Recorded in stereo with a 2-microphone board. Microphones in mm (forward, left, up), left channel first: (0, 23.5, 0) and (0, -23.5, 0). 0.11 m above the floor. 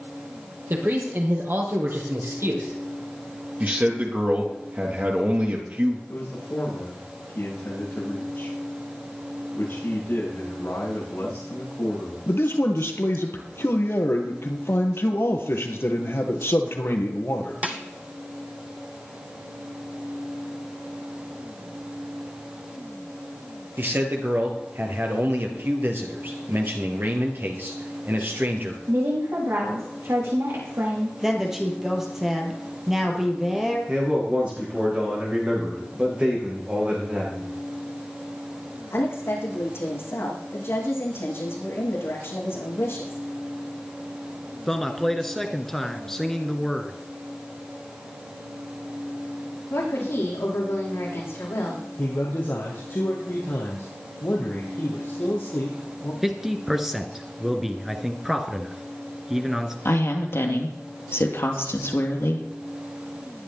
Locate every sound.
0.7 s a man speaking: 50° right (ahead or behind), 4 m; by 2.7 s 60° right (ahead or behind), 4.5 m
3.6 s a man speaking: 40° right (ahead or behind), 3 m
6.1 s a man speaking: 45° left (ahead or behind), 9 m
12.3 s a man speaking: 55° left (ahead or behind), 2.5 m
17.6 s a snare drum: 30° right (ahead or behind), 1.2 m
23.8 s a man speaking: 50° right (ahead or behind), 3 m
28.9 s a woman speaking: 80° right, 9.5 m
31.2 s a woman speaking: 10° right (ahead or behind), 2.5 m
33.9 s a man speaking: 30° right (ahead or behind), 7.5 m
38.9 s a woman speaking: 55° left (ahead or behind), 8 m
44.7 s a man speaking: 5° left (ahead or behind), 1.3 m
49.7 s a woman speaking: 60° left (ahead or behind), 7.5 m
52.0 s a man speaking: 45° left (ahead or behind), 3 m
56.2 s a man speaking: 10° right (ahead or behind), 1.5 m
59.9 s a woman speaking: 60° left (ahead or behind), 2.5 m